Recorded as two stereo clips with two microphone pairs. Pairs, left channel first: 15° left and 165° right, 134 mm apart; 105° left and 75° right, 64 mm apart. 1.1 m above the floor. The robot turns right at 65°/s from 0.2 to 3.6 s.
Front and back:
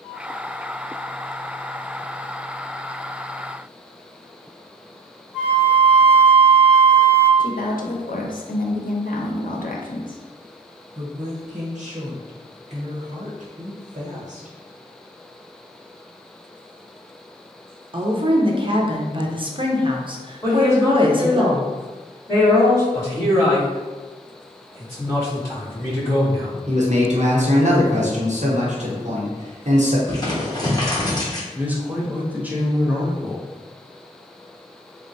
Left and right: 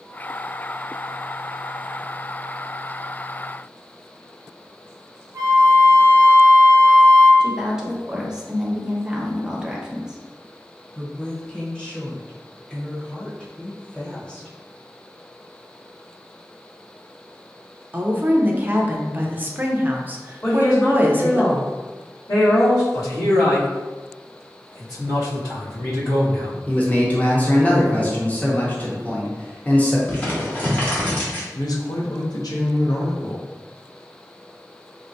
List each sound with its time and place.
5.3 s a flute: 70° right, 0.8 m
7.4 s a woman speaking: 5° left, 0.6 m
10.9 s a woman speaking: straight behind, 1.1 m
17.9 s a woman speaking: 130° right, 0.5 m
20.4 s a woman speaking: 85° left, 1.7 m
22.9 s a man speaking: 85° left, 1.8 m
26.7 s a man speaking: 170° left, 0.9 m
30.1 s crumpling: 55° left, 0.8 m
31.6 s a man speaking: 120° left, 0.7 m